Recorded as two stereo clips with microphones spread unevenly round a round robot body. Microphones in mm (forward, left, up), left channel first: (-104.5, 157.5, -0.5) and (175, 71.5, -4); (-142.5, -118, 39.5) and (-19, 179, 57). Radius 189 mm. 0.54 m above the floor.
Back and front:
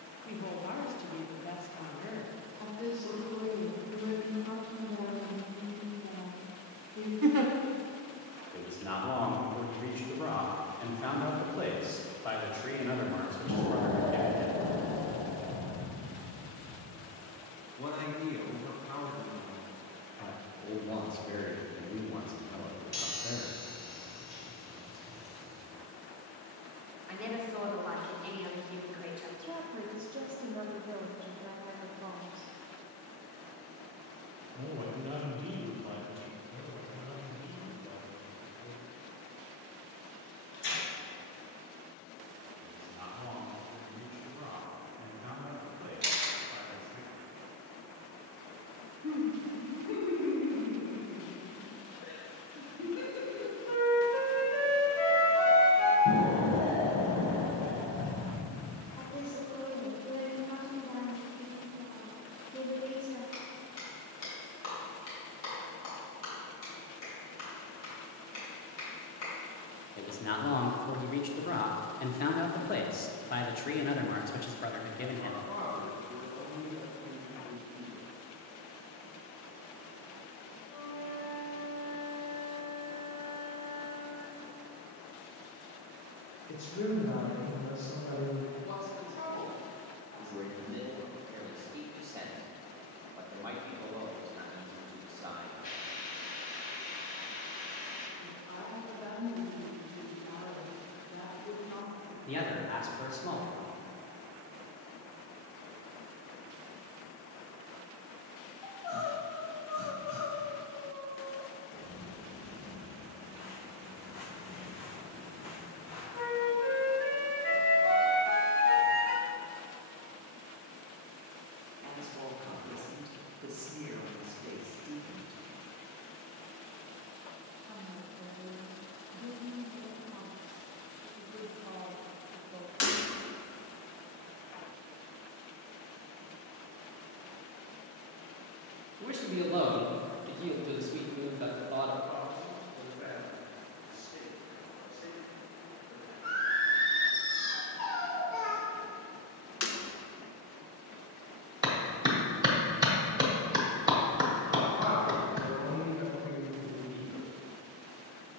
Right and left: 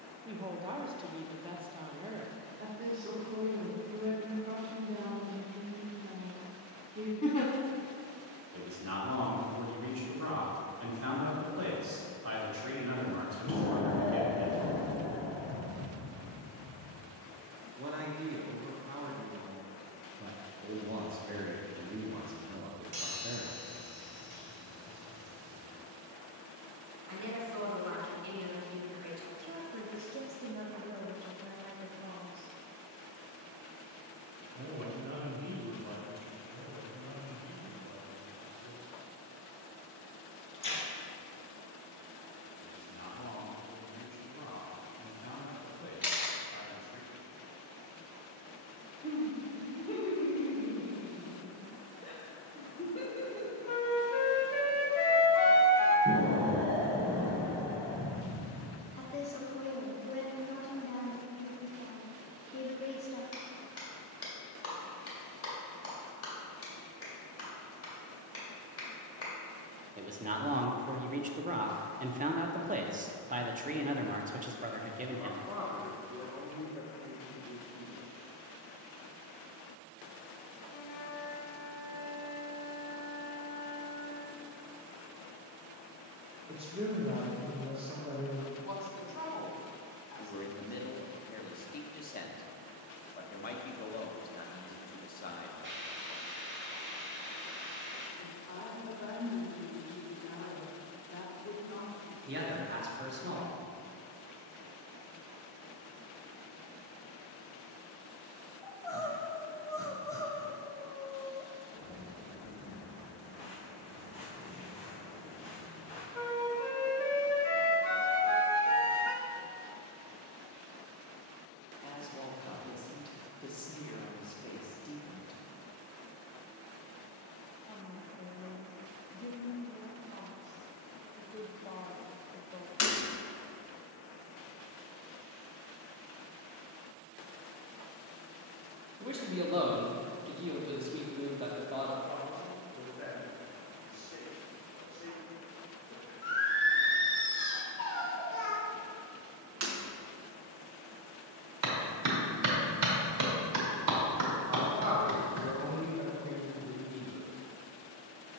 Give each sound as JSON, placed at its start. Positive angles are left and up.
{"t": 0.2, "sound": "a woman speaking", "azimuth_deg": 135, "distance_m": 0.7}
{"t": 2.6, "sound": "a woman speaking", "azimuth_deg": 125, "distance_m": 1.0}
{"t": 7.2, "sound": "a giggle", "azimuth_deg": -40, "distance_m": 0.6}
{"t": 8.5, "sound": "a man speaking", "azimuth_deg": 80, "distance_m": 1.4}
{"t": 13.5, "sound": "an explosion", "azimuth_deg": -145, "distance_m": 2.0}
{"t": 17.8, "sound": "a man speaking", "azimuth_deg": 105, "distance_m": 0.8}
{"t": 20.2, "sound": "a man speaking", "azimuth_deg": 105, "distance_m": 0.8}
{"t": 22.9, "sound": "a chime", "azimuth_deg": 85, "distance_m": 1.8}
{"t": 27.1, "sound": "a woman speaking", "azimuth_deg": 65, "distance_m": 1.5}
{"t": 29.4, "sound": "a woman speaking", "azimuth_deg": 40, "distance_m": 0.7}
{"t": 34.5, "sound": "a man speaking", "azimuth_deg": 35, "distance_m": 1.0}
{"t": 36.5, "sound": "a man speaking", "azimuth_deg": 80, "distance_m": 1.9}
{"t": 40.5, "sound": "tearing paper", "azimuth_deg": 175, "distance_m": 2.0}
{"t": 42.6, "sound": "a man speaking", "azimuth_deg": -75, "distance_m": 1.4}
{"t": 46.0, "sound": "a camera shutter", "azimuth_deg": -20, "distance_m": 1.0}
{"t": 49.0, "sound": "laughter", "azimuth_deg": 180, "distance_m": 1.8}
{"t": 53.7, "sound": "a flute", "azimuth_deg": -140, "distance_m": 1.6}
{"t": 56.0, "sound": "an explosion", "azimuth_deg": 150, "distance_m": 2.5}
{"t": 59.0, "sound": "a woman speaking", "azimuth_deg": -140, "distance_m": 1.2}
{"t": 63.3, "sound": "a clap", "azimuth_deg": -160, "distance_m": 2.0}
{"t": 70.0, "sound": "a man speaking", "azimuth_deg": 125, "distance_m": 0.7}
{"t": 75.2, "sound": "a man speaking", "azimuth_deg": -10, "distance_m": 1.1}
{"t": 80.7, "sound": "a flute", "azimuth_deg": -130, "distance_m": 1.5}
{"t": 86.5, "sound": "a woman speaking", "azimuth_deg": 140, "distance_m": 1.3}
{"t": 88.6, "sound": "a woman speaking", "azimuth_deg": -140, "distance_m": 1.8}
{"t": 90.2, "sound": "a man speaking", "azimuth_deg": -90, "distance_m": 0.7}
{"t": 95.6, "sound": "a hiss", "azimuth_deg": 110, "distance_m": 1.3}
{"t": 98.2, "sound": "a woman speaking", "azimuth_deg": -155, "distance_m": 1.7}
{"t": 102.2, "sound": "a man speaking", "azimuth_deg": 110, "distance_m": 1.2}
{"t": 108.6, "sound": "crying", "azimuth_deg": 165, "distance_m": 0.9}
{"t": 111.7, "sound": "footsteps", "azimuth_deg": 165, "distance_m": 1.8}
{"t": 116.1, "sound": "a flute", "azimuth_deg": -110, "distance_m": 1.5}
{"t": 121.8, "sound": "a woman speaking", "azimuth_deg": -50, "distance_m": 0.8}
{"t": 127.6, "sound": "a woman speaking", "azimuth_deg": -80, "distance_m": 0.7}
{"t": 132.8, "sound": "breaking glass", "azimuth_deg": -160, "distance_m": 1.3}
{"t": 139.0, "sound": "a man speaking", "azimuth_deg": 5, "distance_m": 0.8}
{"t": 142.1, "sound": "a man speaking", "azimuth_deg": -155, "distance_m": 1.7}
{"t": 146.2, "sound": "singing", "azimuth_deg": -170, "distance_m": 1.9}
{"t": 149.6, "sound": "breaking glass", "azimuth_deg": 120, "distance_m": 1.0}
{"t": 151.6, "sound": "a clap", "azimuth_deg": 55, "distance_m": 1.1}
{"t": 154.5, "sound": "a man speaking", "azimuth_deg": 140, "distance_m": 2.5}